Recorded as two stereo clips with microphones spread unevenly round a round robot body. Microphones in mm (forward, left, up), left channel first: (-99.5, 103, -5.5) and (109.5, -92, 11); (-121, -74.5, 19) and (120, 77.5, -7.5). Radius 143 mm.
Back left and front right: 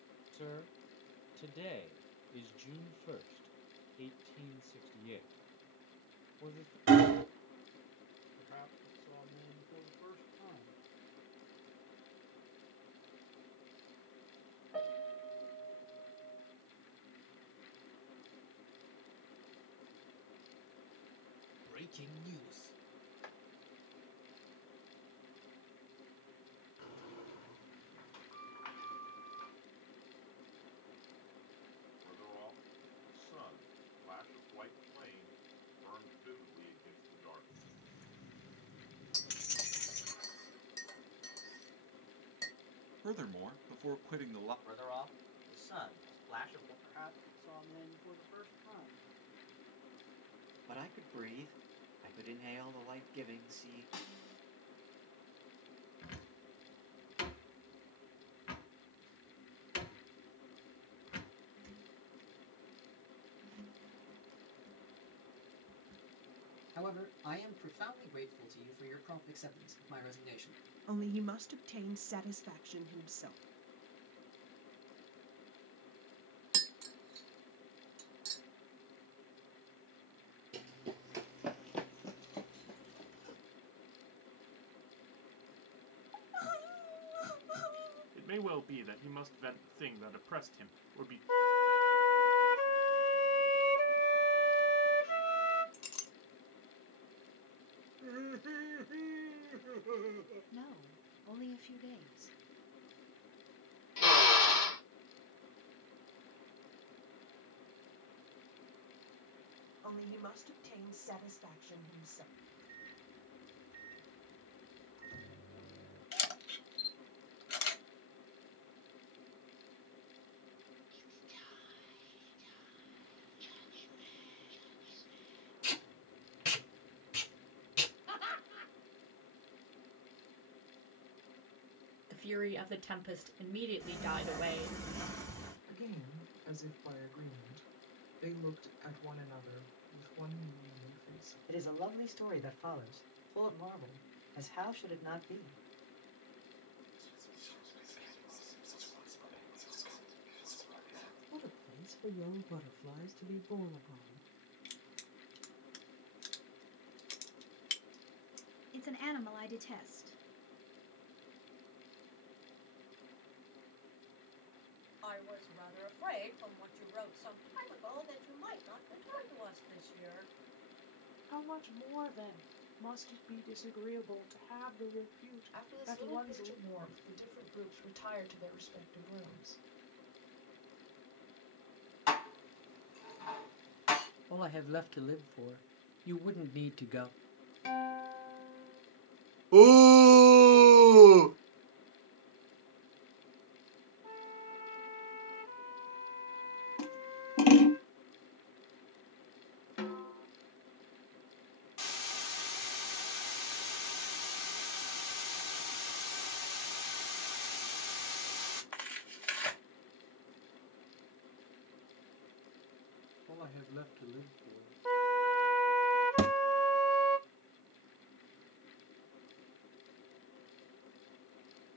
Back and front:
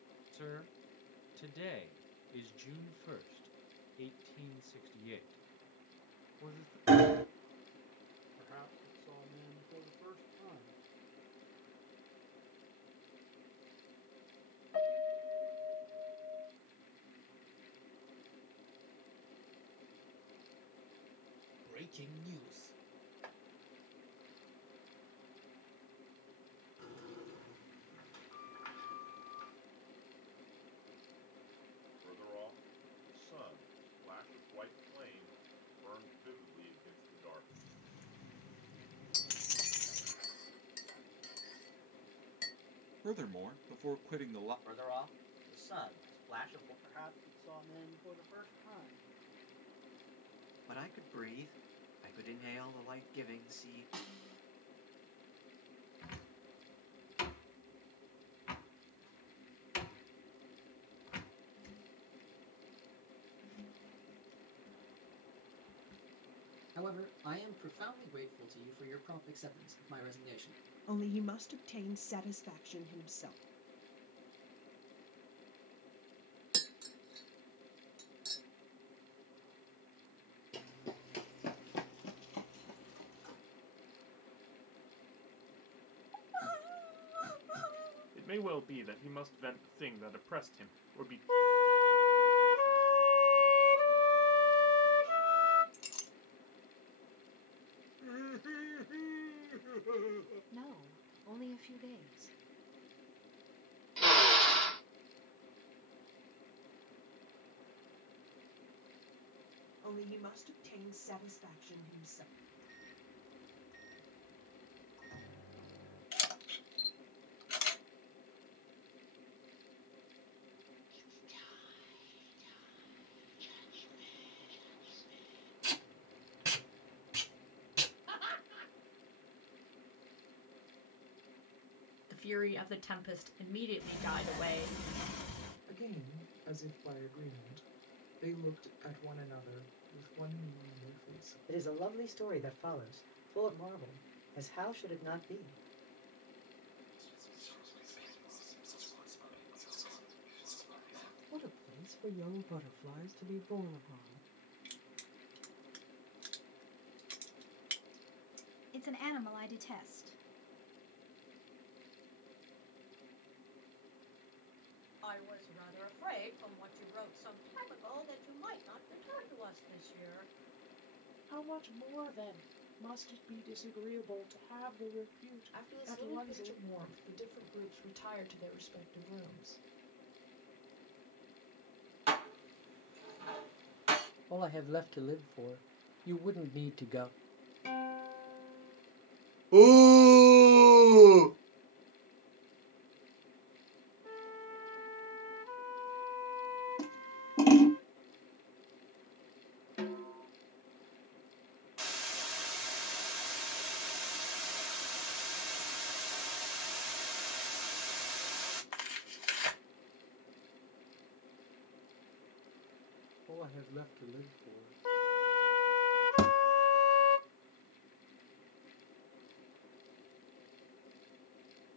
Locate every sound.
0.3 s a man speaking: 175° right, 0.6 m
6.9 s hammering: 50° right, 1.0 m
8.4 s a man speaking: 100° left, 3 m
14.7 s a piano: 130° right, 1.3 m
21.6 s a man speaking: 100° left, 2.5 m
23.2 s chopping: 110° left, 1.3 m
26.8 s a sliding door: 135° left, 3.5 m
32.0 s a man speaking: 120° left, 1.6 m
37.5 s keys jangling: 165° right, 0.7 m
39.1 s tapping: 170° right, 0.7 m
43.0 s a man speaking: 10° right, 0.7 m
44.6 s a man speaking: 120° left, 2.5 m
46.8 s a man speaking: 125° left, 1.7 m
50.7 s a man speaking: 105° right, 1.0 m
53.9 s a snare drum: 130° left, 1.2 m
56.0 s a cupboard door: straight behind, 1.2 m
61.6 s a squeak: 95° right, 0.6 m
66.8 s a man speaking: 105° left, 2.5 m
70.9 s a woman speaking: 80° right, 0.6 m
76.5 s tapping: 35° right, 1.1 m
80.5 s running footsteps: 70° right, 0.9 m; by 83.4 s 160° right, 1.6 m
86.1 s crying: 125° left, 0.8 m
88.2 s a man speaking: 50° right, 0.7 m
91.3 s a flute: 140° left, 1.7 m
95.7 s a clink: 170° left, 1.1 m
98.0 s laughter: 100° right, 0.9 m
100.5 s a woman speaking: 115° left, 1.1 m
104.0 s a drill: 125° left, 2.0 m
109.8 s a woman speaking: 155° left, 2 m
112.3 s a microwave: 160° right, 1.4 m
116.1 s a camera shutter: straight behind, 1.1 m
120.9 s whispering: 135° right, 1.5 m
125.6 s tape being pulled: 110° left, 2 m
128.1 s laughter: 130° left, 3.5 m
132.1 s a woman speaking: 110° right, 1.1 m
133.8 s a sliding door: 140° right, 1.2 m
135.7 s a woman speaking: 150° left, 2 m
141.5 s a man speaking: 145° left, 2 m
147.0 s whispering: 170° left, 1.8 m
151.3 s a woman speaking: 95° left, 2.5 m
154.7 s crushing: 115° left, 1.0 m
158.7 s a woman speaking: 175° right, 1.1 m
165.0 s a woman speaking: 135° left, 3.5 m
171.3 s a woman speaking: 140° left, 2.5 m
175.5 s a woman speaking: 140° left, 3 m
182.1 s dishes clattering: 100° left, 2 m
184.3 s a man speaking: 135° left, 0.9 m
187.7 s a guitar: 145° left, 0.9 m
189.5 s a shout: 10° right, 0.5 m
194.0 s a flute: 165° left, 1.9 m
196.8 s scissors: 135° left, 1.0 m
199.8 s a snare drum: 145° left, 1.7 m
201.8 s a hiss: 120° left, 1.8 m
208.7 s tearing paper: 140° right, 1.1 m
213.3 s a man speaking: 130° left, 1.2 m
214.8 s a flute: 135° right, 0.6 m
216.2 s a thud: 40° right, 0.6 m